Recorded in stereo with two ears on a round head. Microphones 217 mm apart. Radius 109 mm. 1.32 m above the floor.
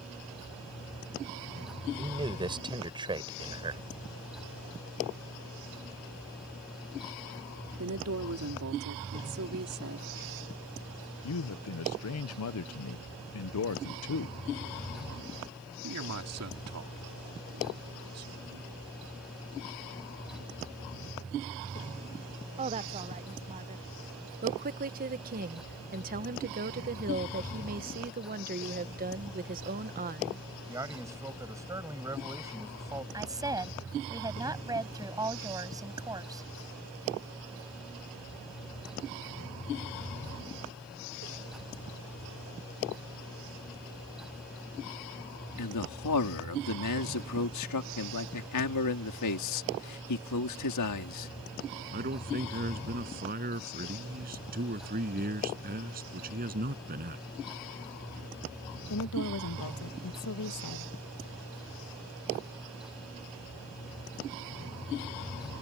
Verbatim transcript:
He knew this tender trait in her. Then the door was unbolted, and Sylvia said, "You have been a strange mother to me, and Dorothy too." "Hear my son talk." "Oh, that's all right, Miss Margaret. Go quickly to the king, and tell him to go to the hill that he may see the wonder you have done with his own eye." The audience felt that a startling revelation was a fault. I said we had not read through all yours in course. And the horror of the man's approach struck him like a hammer in the face. He closed his eyes. "I don't think there has been a fire for these two or three years past which he has not been at." Then the door was unbolted, and Sylvia said,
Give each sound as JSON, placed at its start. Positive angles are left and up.
{"t": 2.0, "sound": "a man speaking", "side_deg": -20}
{"t": 7.8, "sound": "a woman speaking", "side_deg": -65}
{"t": 11.2, "sound": "a man speaking", "side_deg": 65}
{"t": 15.8, "sound": "a man speaking", "side_deg": -75}
{"t": 22.6, "sound": "a woman speaking", "side_deg": -30}
{"t": 24.4, "sound": "a woman speaking", "side_deg": -40}
{"t": 30.7, "sound": "a man speaking", "side_deg": -15}
{"t": 33.1, "sound": "a woman speaking", "side_deg": -15}
{"t": 45.6, "sound": "a man speaking", "side_deg": 85}
{"t": 51.9, "sound": "a man speaking", "side_deg": -35}
{"t": 58.9, "sound": "a woman speaking", "side_deg": 75}